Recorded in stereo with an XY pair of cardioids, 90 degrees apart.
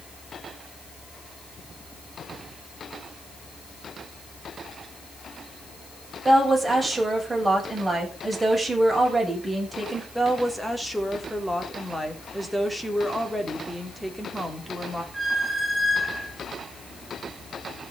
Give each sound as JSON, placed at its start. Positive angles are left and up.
{"t": 6.2, "sound": "a woman speaking", "azimuth_deg": -15, "distance_m": 8.5}
{"t": 10.2, "sound": "a woman speaking", "azimuth_deg": -5, "distance_m": 4.0}
{"t": 15.1, "sound": "a squeak", "azimuth_deg": -25, "distance_m": 8.5}